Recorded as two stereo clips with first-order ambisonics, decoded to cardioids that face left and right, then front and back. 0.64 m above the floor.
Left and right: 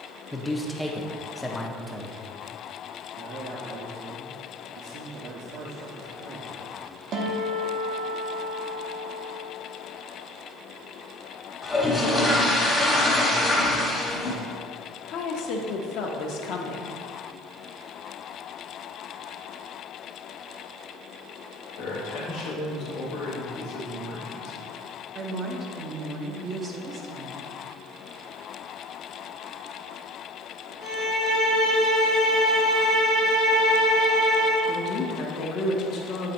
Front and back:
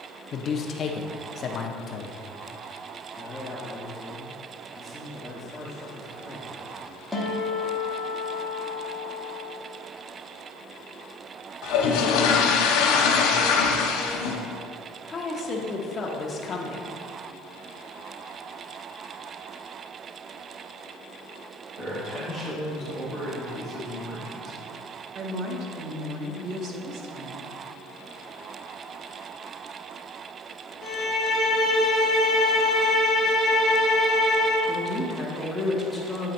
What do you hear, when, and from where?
0.3 s a man speaking: 5° left, 0.5 m
3.2 s a man speaking: 90° right, 0.8 m
7.1 s a guitar: 95° right, 1.0 m
11.6 s a toilet flushing: 10° left, 1.1 m
15.1 s a woman speaking: 65° left, 0.8 m
21.8 s a man speaking: 115° left, 2.5 m
25.1 s a woman speaking: 155° right, 0.8 m
30.8 s a violin: 105° left, 1.6 m
34.7 s a woman speaking: 70° left, 0.8 m